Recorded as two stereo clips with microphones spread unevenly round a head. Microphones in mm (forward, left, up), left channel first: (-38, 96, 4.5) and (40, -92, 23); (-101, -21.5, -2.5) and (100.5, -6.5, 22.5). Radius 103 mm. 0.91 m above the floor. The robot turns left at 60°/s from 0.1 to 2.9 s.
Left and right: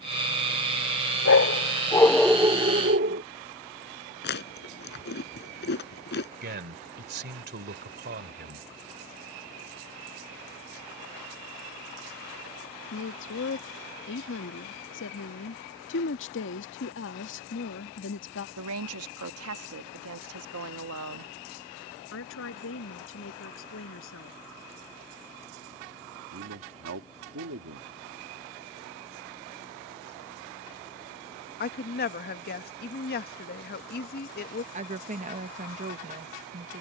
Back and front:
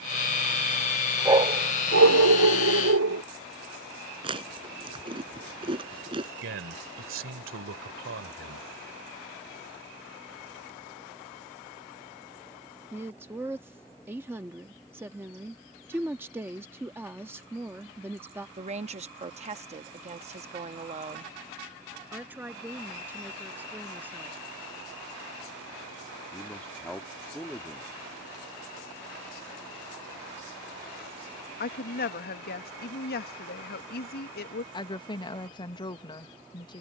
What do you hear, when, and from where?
1.2 s a dog barking: 80° left; by 3.2 s 20° right
4.2 s chewing: 70° left
6.4 s a man speaking: 25° right
12.9 s a woman speaking: 85° left
18.6 s a woman speaking: 55° right
22.1 s a woman speaking: 85° left
26.3 s a man speaking: 90° right
31.6 s a woman speaking: 150° left
34.7 s a woman speaking: 120° right